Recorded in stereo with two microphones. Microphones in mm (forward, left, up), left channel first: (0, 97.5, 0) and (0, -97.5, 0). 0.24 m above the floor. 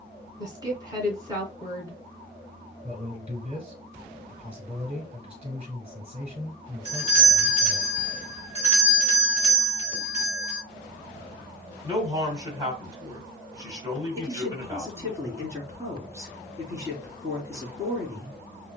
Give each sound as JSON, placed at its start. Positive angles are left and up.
{"t": 0.4, "sound": "a woman speaking", "side_deg": -20, "distance_m": 3.0}
{"t": 2.8, "sound": "a man speaking", "side_deg": -30, "distance_m": 4.0}
{"t": 6.8, "sound": "a doorbell", "side_deg": -35, "distance_m": 2.5}
{"t": 11.8, "sound": "a man speaking", "side_deg": -20, "distance_m": 2.0}
{"t": 14.1, "sound": "a woman speaking", "side_deg": -15, "distance_m": 3.5}